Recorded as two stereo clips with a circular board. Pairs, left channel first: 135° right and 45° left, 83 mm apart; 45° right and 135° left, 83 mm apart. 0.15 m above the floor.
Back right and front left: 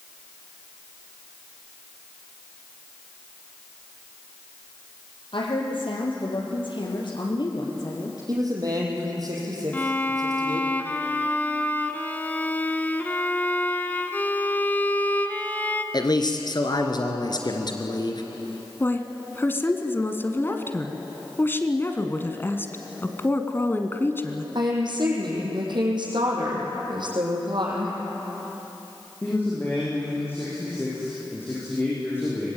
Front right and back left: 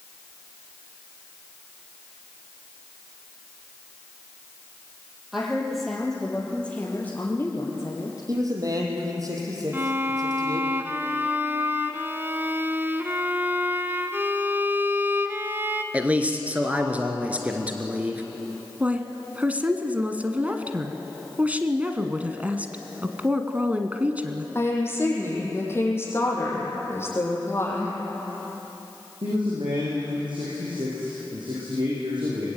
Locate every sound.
5.3 s a woman speaking: 140° right, 4.5 m; by 8.3 s 90° right, 3.5 m
8.3 s a man speaking: 90° left, 5.5 m
9.7 s a violin: 175° left, 1.2 m
15.9 s a man speaking: 155° right, 2.5 m
18.8 s a woman speaking: 170° right, 1.6 m
24.6 s a woman speaking: 15° left, 6 m
29.2 s a man speaking: 160° left, 7 m